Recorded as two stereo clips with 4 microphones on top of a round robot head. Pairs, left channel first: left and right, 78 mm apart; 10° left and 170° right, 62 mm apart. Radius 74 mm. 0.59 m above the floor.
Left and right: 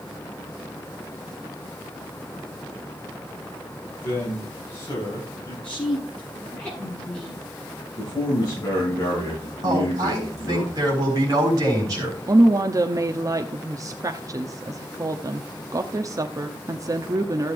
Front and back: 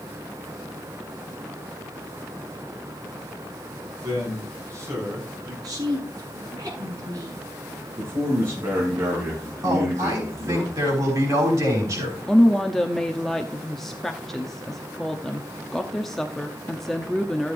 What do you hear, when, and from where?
4.0 s a man speaking: 150° left, 6.5 m
5.6 s a woman speaking: 165° left, 8 m
8.0 s a man speaking: 150° left, 8.5 m
9.6 s a man speaking: 135° right, 5 m
12.3 s a woman speaking: 75° right, 0.9 m